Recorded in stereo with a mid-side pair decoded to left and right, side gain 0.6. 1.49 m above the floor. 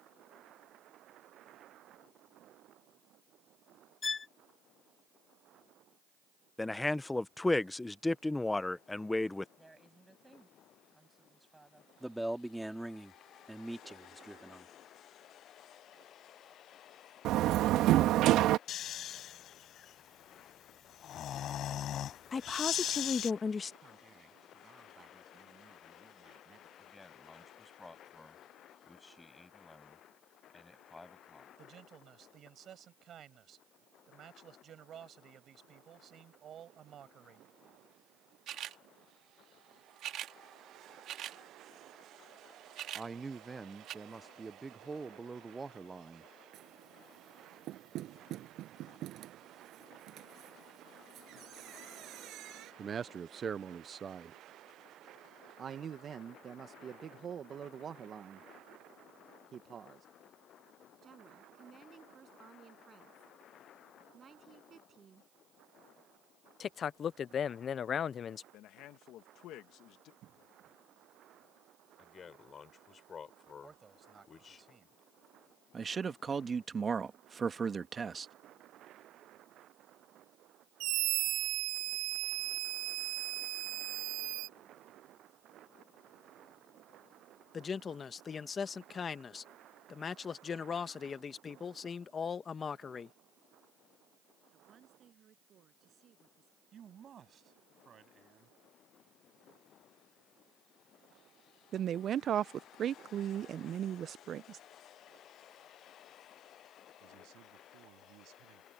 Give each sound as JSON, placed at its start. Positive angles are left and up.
{"t": 4.0, "sound": "a violin", "azimuth_deg": 30}
{"t": 6.6, "sound": "a man speaking", "azimuth_deg": 15}
{"t": 9.6, "sound": "a woman speaking", "azimuth_deg": -10}
{"t": 12.0, "sound": "a man speaking", "azimuth_deg": 0}
{"t": 17.2, "sound": "a door slam", "azimuth_deg": -60}
{"t": 18.7, "sound": "snoring", "azimuth_deg": 55}
{"t": 22.3, "sound": "a woman speaking", "azimuth_deg": 35}
{"t": 23.8, "sound": "a man speaking", "azimuth_deg": -20}
{"t": 26.8, "sound": "a man speaking", "azimuth_deg": 20}
{"t": 31.6, "sound": "a man speaking", "azimuth_deg": -45}
{"t": 38.5, "sound": "a camera shutter", "azimuth_deg": -55}
{"t": 43.0, "sound": "a man speaking", "azimuth_deg": -15}
{"t": 46.5, "sound": "knocking", "azimuth_deg": -55}
{"t": 52.8, "sound": "a man speaking", "azimuth_deg": -30}
{"t": 55.6, "sound": "a man speaking", "azimuth_deg": -35}
{"t": 61.0, "sound": "a woman speaking", "azimuth_deg": -35}
{"t": 66.6, "sound": "a man speaking", "azimuth_deg": 45}
{"t": 68.5, "sound": "a man speaking", "azimuth_deg": 65}
{"t": 70.2, "sound": "a cough", "azimuth_deg": -55}
{"t": 72.0, "sound": "a man speaking", "azimuth_deg": 40}
{"t": 73.6, "sound": "a man speaking", "azimuth_deg": -20}
{"t": 75.7, "sound": "a man speaking", "azimuth_deg": -25}
{"t": 80.8, "sound": "a scream", "azimuth_deg": -60}
{"t": 87.5, "sound": "a man speaking", "azimuth_deg": 35}
{"t": 94.5, "sound": "a woman speaking", "azimuth_deg": -45}
{"t": 96.7, "sound": "a man speaking", "azimuth_deg": -40}
{"t": 101.7, "sound": "a woman speaking", "azimuth_deg": -45}
{"t": 107.0, "sound": "a man speaking", "azimuth_deg": -65}